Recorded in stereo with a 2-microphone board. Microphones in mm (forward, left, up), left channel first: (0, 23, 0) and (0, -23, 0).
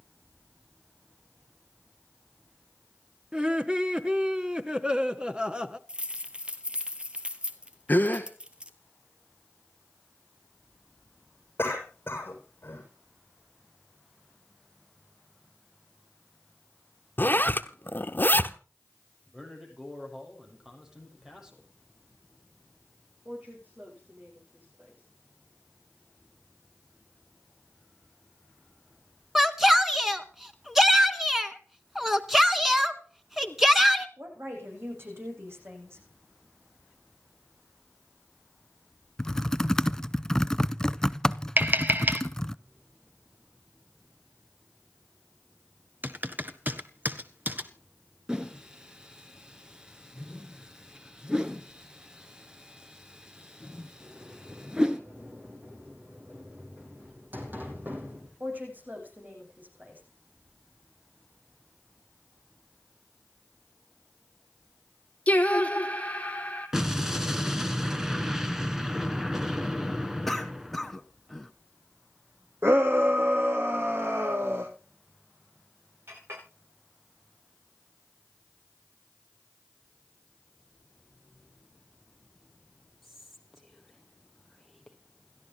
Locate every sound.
3.3 s laughter: 20° right (ahead or behind), 1.1 m
5.9 s keys jangling: 20° right (ahead or behind), 1.8 m
7.9 s a gasp: 40° left (ahead or behind), 1.8 m
11.6 s a cough: 50° left (ahead or behind), 7.5 m
17.2 s a zipper: 45° left (ahead or behind), 1.0 m
19.3 s a man speaking: 10° right (ahead or behind), 6.5 m
23.2 s a woman speaking: 35° right (ahead or behind), 10 m
29.4 s a shout: 10° right (ahead or behind), 1.1 m
34.2 s a woman speaking: 60° right (ahead or behind), 8.5 m
39.2 s typing on a keyboard: 10° left (ahead or behind), 0.5 m
41.6 s tapping: 40° right (ahead or behind), 1.7 m
46.0 s typing on a keyboard: 45° right (ahead or behind), 1.5 m
48.3 s a whoosh: 15° right (ahead or behind), 1.6 m
54.0 s a sliding door: 45° right (ahead or behind), 5 m
58.4 s a woman speaking: 40° right (ahead or behind), 8 m
65.3 s singing: 30° left (ahead or behind), 2 m
66.7 s an explosion: 10° right (ahead or behind), 1.4 m
70.3 s a cough: centre (ahead or behind), 1.2 m
72.6 s a shout: 60° right (ahead or behind), 3.5 m
76.1 s a clink: 60° right (ahead or behind), 10 m
83.0 s whispering: centre (ahead or behind), 3.5 m